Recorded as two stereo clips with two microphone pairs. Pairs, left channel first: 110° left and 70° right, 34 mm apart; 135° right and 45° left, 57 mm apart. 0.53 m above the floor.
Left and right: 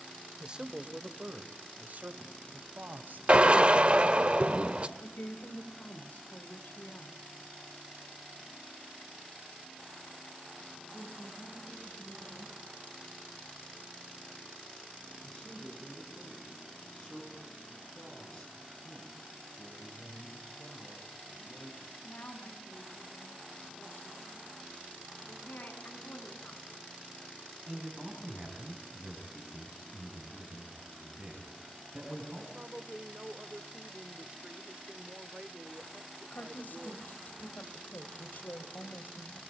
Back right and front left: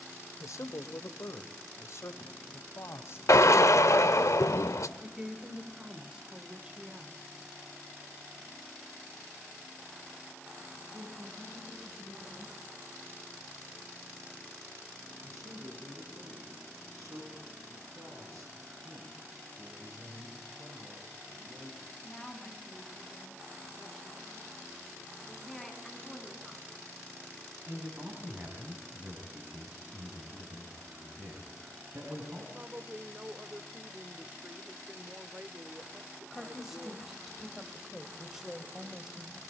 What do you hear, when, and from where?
0.4 s a man speaking: 135° right, 1.5 m; by 4.3 s 95° right, 4 m
3.3 s a drill: 125° right, 1.2 m
5.0 s a woman speaking: 120° left, 2 m
10.9 s a woman speaking: 25° left, 7.5 m
15.2 s a man speaking: 45° left, 8 m
22.0 s a woman speaking: 135° left, 5 m
25.4 s a woman speaking: 135° left, 5 m
27.7 s a man speaking: straight ahead, 4 m
32.5 s a woman speaking: 15° right, 1.3 m
36.3 s a woman speaking: 130° left, 2.5 m